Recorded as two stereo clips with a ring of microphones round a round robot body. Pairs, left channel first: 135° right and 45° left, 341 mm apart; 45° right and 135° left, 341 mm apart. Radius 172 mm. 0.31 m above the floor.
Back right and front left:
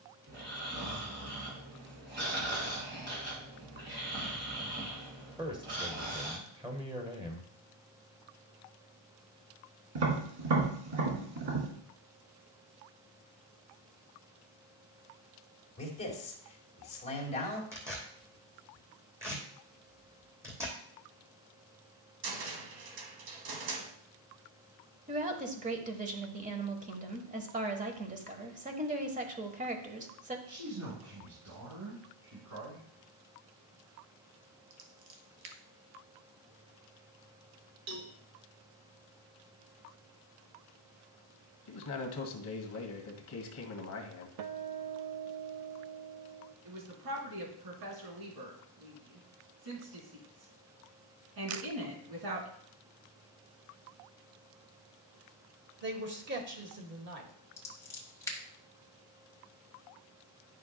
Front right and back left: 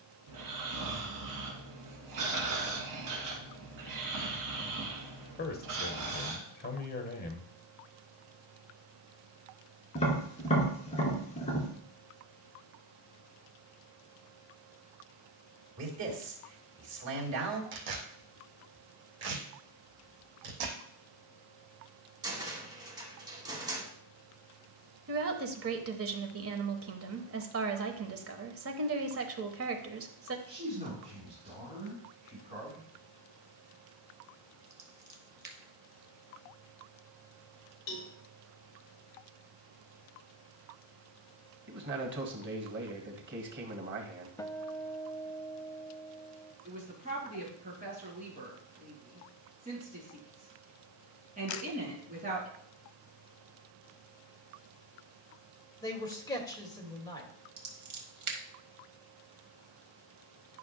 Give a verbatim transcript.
First, gentleman, tell me your name. With this, we slam down. Throughout this great division of the animal kingdom, as far as I can discover, secondary sexual characters such... She's no king's daughter, she cried. It was not until some days later that the case came into my hand. It was the property of Professor Lieber, since deceased. And in it, without... They were sketches in the night.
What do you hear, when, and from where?
0.3 s snoring: 105° left, 3 m
5.4 s a man speaking: 20° right, 1.2 m
9.9 s tapping: 25° left, 2.5 m
15.8 s a man speaking: 160° left, 2.5 m
17.7 s tearing paper: 125° left, 3 m
22.2 s a cupboard door: 55° left, 1.5 m
25.1 s a woman speaking: 105° left, 1.2 m
30.5 s a man speaking: 65° left, 3 m
34.7 s scissors: 75° left, 1.5 m
37.9 s a cowbell: straight ahead, 1.9 m
41.7 s a man speaking: 175° right, 1.7 m
44.4 s a guitar: 35° left, 0.5 m
46.6 s a woman speaking: 70° left, 3.5 m
51.5 s a camera shutter: 5° left, 0.6 m
55.8 s a man speaking: 25° left, 1.6 m
57.6 s scissors: 145° left, 1.8 m